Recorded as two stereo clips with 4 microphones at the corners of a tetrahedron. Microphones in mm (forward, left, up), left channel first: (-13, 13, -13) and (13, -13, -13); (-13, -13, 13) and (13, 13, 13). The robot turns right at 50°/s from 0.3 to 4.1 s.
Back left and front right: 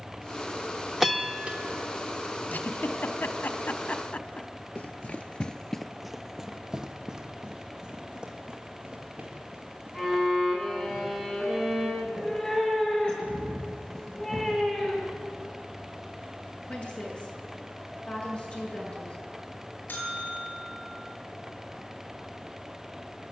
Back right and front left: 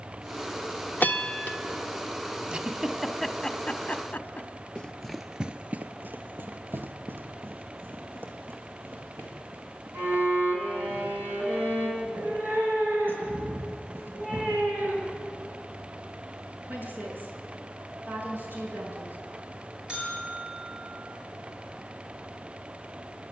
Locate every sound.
1.0 s a bell: 130° right, 1.3 m; by 1.6 s 100° right, 1.3 m
2.5 s a giggle: 100° left, 1.1 m; by 4.5 s straight behind, 1.1 m
4.8 s running footsteps: 165° left, 0.8 m; by 10.9 s 20° left, 5 m
9.9 s a violin: 60° left, 5.5 m
12.0 s a cat meowing: 70° left, 5 m
16.7 s a woman speaking: 80° left, 6.5 m
19.9 s a buzzer: 115° left, 8.5 m